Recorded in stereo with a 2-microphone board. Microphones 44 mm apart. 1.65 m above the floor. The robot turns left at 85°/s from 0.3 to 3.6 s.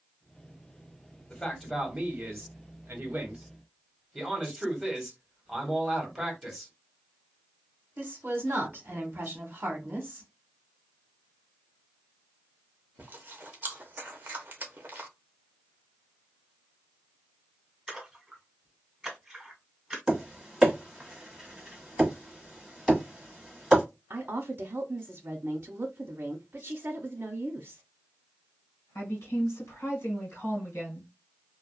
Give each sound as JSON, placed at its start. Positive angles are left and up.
{"t": 1.3, "sound": "a man speaking", "azimuth_deg": 20, "distance_m": 1.3}
{"t": 8.0, "sound": "a woman speaking", "side_deg": -55, "distance_m": 1.1}
{"t": 13.0, "sound": "chewing", "side_deg": -45, "distance_m": 0.8}
{"t": 17.9, "sound": "a splash", "side_deg": -10, "distance_m": 1.3}
{"t": 20.1, "sound": "tapping", "side_deg": -15, "distance_m": 1.4}
{"t": 24.1, "sound": "a woman speaking", "side_deg": -70, "distance_m": 0.8}
{"t": 28.9, "sound": "a woman speaking", "side_deg": 70, "distance_m": 1.5}